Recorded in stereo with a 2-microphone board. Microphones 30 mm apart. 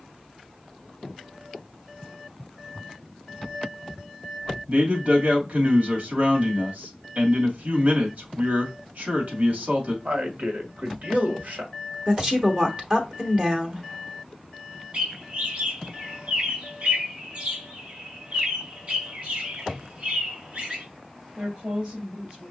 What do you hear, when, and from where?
4.7 s a man speaking: 60° right (ahead or behind), 2 m
10.1 s a man speaking: 70° right (ahead or behind), 1.9 m
12.1 s a woman speaking: 35° right (ahead or behind), 1.1 m
14.9 s a bird: 50° right (ahead or behind), 1.7 m
21.4 s a woman speaking: 35° right (ahead or behind), 2.5 m